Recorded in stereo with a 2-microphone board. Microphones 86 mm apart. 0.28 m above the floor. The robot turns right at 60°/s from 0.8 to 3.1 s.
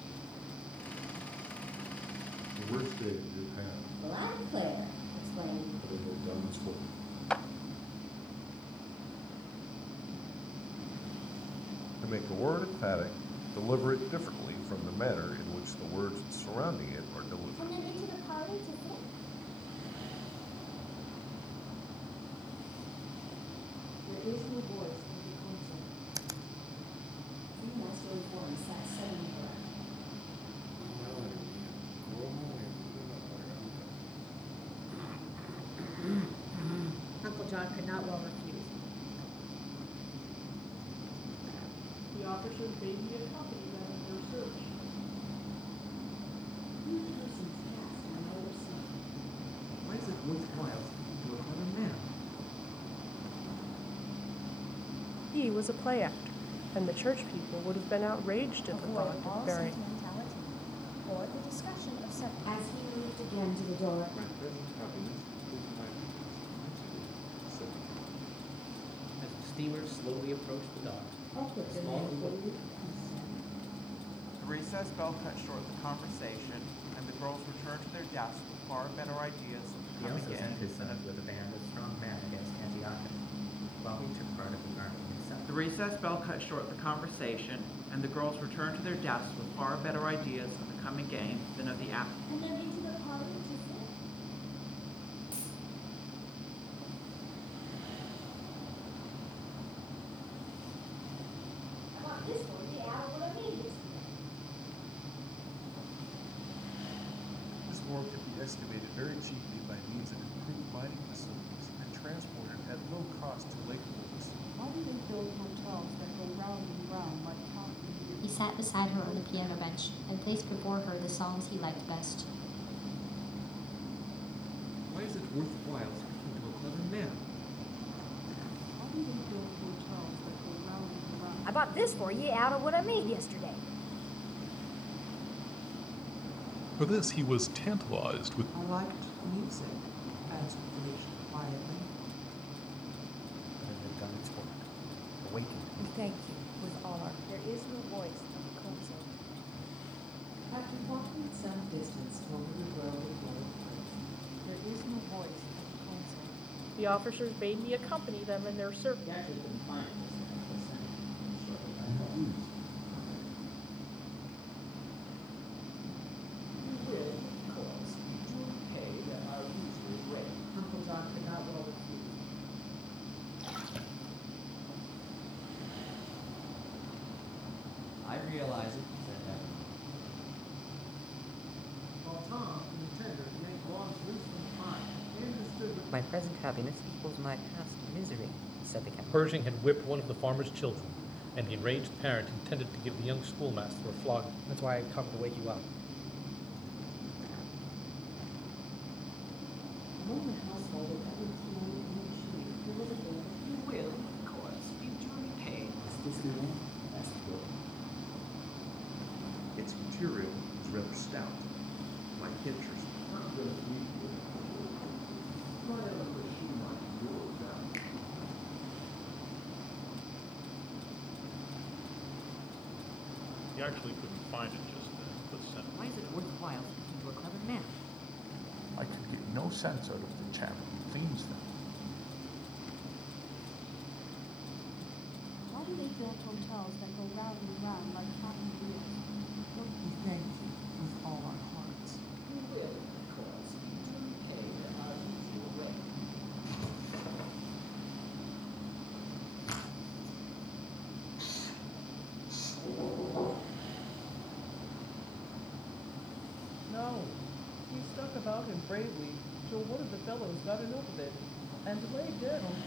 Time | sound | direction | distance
2.6 | a man speaking | 155° right | 5 m
4.0 | a woman speaking | 70° right (ahead or behind) | 5 m
5.8 | a man speaking | 70° right (ahead or behind) | 7 m
7.3 | a clap | 10° left (ahead or behind) | 1.0 m
12.0 | a man speaking | 35° left (ahead or behind) | 1.4 m
17.6 | a woman speaking | 60° left (ahead or behind) | 9 m
24.1 | a woman speaking | 70° left (ahead or behind) | 7 m
26.1 | a finger snap | 45° right (ahead or behind) | 1.2 m
27.6 | a woman speaking | 70° right (ahead or behind) | 8 m
30.8 | a cough | 20° right (ahead or behind) | 4 m
37.2 | a woman speaking | 5° right (ahead or behind) | 4 m
42.1 | a woman speaking | 20° left (ahead or behind) | 7 m
46.8 | a woman speaking | 70° left (ahead or behind) | 5 m
49.8 | a man speaking | 35° left (ahead or behind) | 3.5 m
55.3 | a woman speaking | 25° left (ahead or behind) | 0.9 m
58.7 | a woman speaking | 45° left (ahead or behind) | 1.9 m
62.5 | a woman speaking | 85° left | 9.5 m
64.2 | a man speaking | 35° left (ahead or behind) | 6 m
69.2 | a man speaking | 5° left (ahead or behind) | 4.5 m
71.3 | a woman speaking | 10° left (ahead or behind) | 4.5 m
74.4 | a woman speaking | 30° left (ahead or behind) | 1.9 m
80.0 | a man speaking | 40° left (ahead or behind) | 4 m
85.5 | a woman speaking | 15° left (ahead or behind) | 2.5 m
92.3 | a woman speaking | 75° left (ahead or behind) | 8 m
95.3 | a dropped coin | 85° left | 4.5 m
101.9 | a woman speaking | 70° right (ahead or behind) | 8.5 m
107.7 | a man speaking | 35° right (ahead or behind) | 2 m
114.6 | a woman speaking | 50° right (ahead or behind) | 2.5 m
118.2 | a woman speaking | 60° left (ahead or behind) | 2 m
124.9 | a man speaking | 5° right (ahead or behind) | 4 m
128.8 | a woman speaking | 65° right (ahead or behind) | 2.5 m
131.4 | a woman speaking | 30° left (ahead or behind) | 1.0 m
136.8 | a man speaking | 5° left (ahead or behind) | 1.0 m
138.5 | a woman speaking | 40° right (ahead or behind) | 2.5 m
143.6 | a man speaking | 40° left (ahead or behind) | 1.4 m
145.8 | a woman speaking | 30° right (ahead or behind) | 1.7 m
147.3 | a woman speaking | 30° left (ahead or behind) | 1.6 m
150.5 | a woman speaking | 60° right (ahead or behind) | 8 m
154.4 | a woman speaking | 55° right (ahead or behind) | 1.8 m
156.8 | a woman speaking | 20° right (ahead or behind) | 1.0 m
159.1 | a man speaking | 50° left (ahead or behind) | 5.5 m
161.9 | a man speaking | 50° right (ahead or behind) | 4 m
166.6 | a man speaking | 50° left (ahead or behind) | 5 m
170.6 | a woman speaking | 50° right (ahead or behind) | 5.5 m
173.4 | a splash | 10° right (ahead or behind) | 2.5 m
178.0 | a man speaking | 30° left (ahead or behind) | 2.5 m
182.0 | a man speaking | 45° right (ahead or behind) | 3 m
185.9 | a man speaking | 20° right (ahead or behind) | 1.1 m
189.1 | a man speaking | 5° right (ahead or behind) | 1.0 m
194.5 | a man speaking | 15° right (ahead or behind) | 1.5 m
200.0 | a woman speaking | 30° left (ahead or behind) | 7.5 m
203.4 | a man speaking | 15° left (ahead or behind) | 3.5 m
205.8 | a man speaking | 25° left (ahead or behind) | 7.5 m
209.6 | a man speaking | 40° right (ahead or behind) | 3.5 m
213.1 | a man speaking | 65° left (ahead or behind) | 5 m
217.7 | a finger snap | 45° left (ahead or behind) | 4.5 m
223.6 | a man speaking | 20° left (ahead or behind) | 1.6 m
225.7 | a man speaking | 15° left (ahead or behind) | 2.5 m
228.8 | a man speaking | 50° right (ahead or behind) | 1.4 m
235.5 | a woman speaking | 60° left (ahead or behind) | 1.8 m
239.8 | a woman speaking | 45° right (ahead or behind) | 1.9 m
242.3 | a man speaking | 65° right (ahead or behind) | 5 m
246.4 | writing | 50° left (ahead or behind) | 6 m
252.6 | knocking | 75° left (ahead or behind) | 8.5 m
256.7 | a woman speaking | 20° left (ahead or behind) | 1.4 m